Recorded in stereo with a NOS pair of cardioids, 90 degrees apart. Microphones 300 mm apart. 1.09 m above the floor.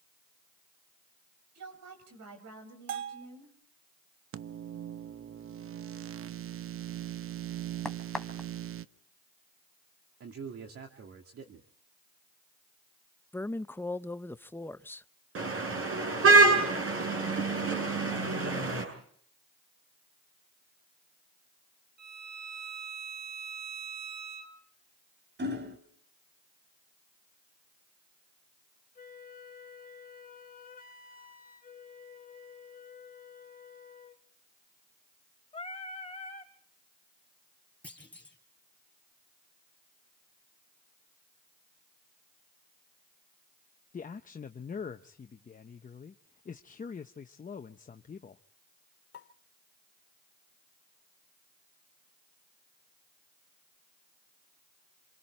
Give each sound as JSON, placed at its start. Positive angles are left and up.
{"t": 1.6, "sound": "a woman speaking", "azimuth_deg": -70, "distance_m": 6.5}
{"t": 2.9, "sound": "a bell", "azimuth_deg": -65, "distance_m": 0.9}
{"t": 4.3, "sound": "a microwave", "azimuth_deg": -50, "distance_m": 0.8}
{"t": 7.8, "sound": "a crack", "azimuth_deg": 0, "distance_m": 2.5}
{"t": 10.2, "sound": "a man speaking", "azimuth_deg": -55, "distance_m": 2.0}
{"t": 13.3, "sound": "a woman speaking", "azimuth_deg": 10, "distance_m": 0.7}
{"t": 15.3, "sound": "a car horn", "azimuth_deg": -55, "distance_m": 9.0}
{"t": 22.0, "sound": "a violin", "azimuth_deg": -35, "distance_m": 5.0}
{"t": 25.4, "sound": "hammering", "azimuth_deg": -40, "distance_m": 3.0}
{"t": 28.9, "sound": "a flute", "azimuth_deg": 30, "distance_m": 2.5}
{"t": 35.5, "sound": "singing", "azimuth_deg": 20, "distance_m": 3.0}
{"t": 37.8, "sound": "a clunk", "azimuth_deg": 5, "distance_m": 4.0}
{"t": 43.9, "sound": "a man speaking", "azimuth_deg": 30, "distance_m": 0.8}
{"t": 49.1, "sound": "a pop", "azimuth_deg": 50, "distance_m": 2.5}